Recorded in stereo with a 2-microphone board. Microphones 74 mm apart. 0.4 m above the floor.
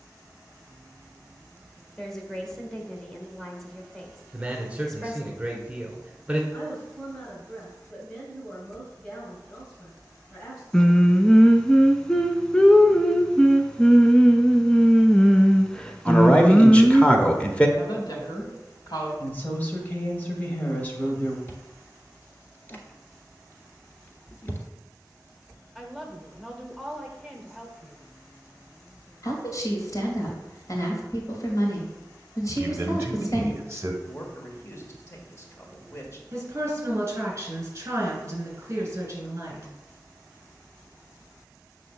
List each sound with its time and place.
2.0 s a woman speaking: 5° left (ahead or behind), 1.6 m
4.3 s a man speaking: 15° right (ahead or behind), 1.5 m
6.5 s a woman speaking: 10° left (ahead or behind), 2 m
10.7 s singing: 10° left (ahead or behind), 0.5 m
16.1 s a man speaking: 15° left (ahead or behind), 1.0 m
17.8 s a woman speaking: 70° left (ahead or behind), 2.5 m
19.2 s a woman speaking: 25° left (ahead or behind), 1.7 m
21.5 s chewing: 30° left (ahead or behind), 1.2 m
25.8 s a woman speaking: 5° right (ahead or behind), 1.0 m
29.2 s a woman speaking: 50° left (ahead or behind), 2 m
32.5 s a man speaking: 35° right (ahead or behind), 1.4 m
34.0 s a man speaking: 40° left (ahead or behind), 1.6 m
36.3 s a woman speaking: 35° right (ahead or behind), 3 m